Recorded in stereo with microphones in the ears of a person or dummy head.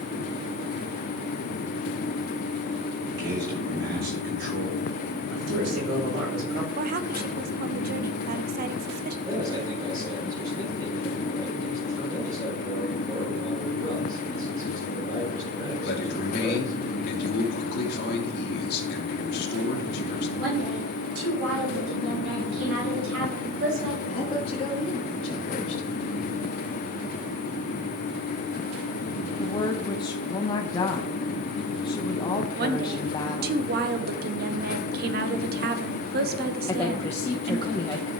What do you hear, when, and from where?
3.0 s a man speaking: 55° right (ahead or behind), 5.5 m
5.3 s a man speaking: 70° right (ahead or behind), 3.5 m
6.8 s a woman speaking: 45° right (ahead or behind), 0.7 m
9.2 s a man speaking: 25° right (ahead or behind), 3.5 m
15.8 s a man speaking: 55° left (ahead or behind), 2.5 m
20.4 s a woman speaking: 90° right, 5 m
24.1 s a woman speaking: 30° left (ahead or behind), 1.8 m
29.4 s a woman speaking: 30° left (ahead or behind), 0.6 m
32.6 s a woman speaking: 45° right (ahead or behind), 0.7 m
36.7 s a woman speaking: 20° left (ahead or behind), 0.8 m